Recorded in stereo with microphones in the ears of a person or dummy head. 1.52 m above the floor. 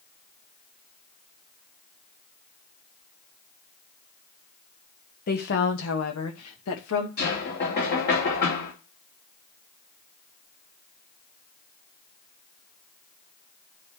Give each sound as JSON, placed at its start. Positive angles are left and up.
{"t": 5.3, "sound": "a woman speaking", "side_deg": 45, "distance_m": 1.7}
{"t": 7.2, "sound": "knocking", "side_deg": 50, "distance_m": 3.5}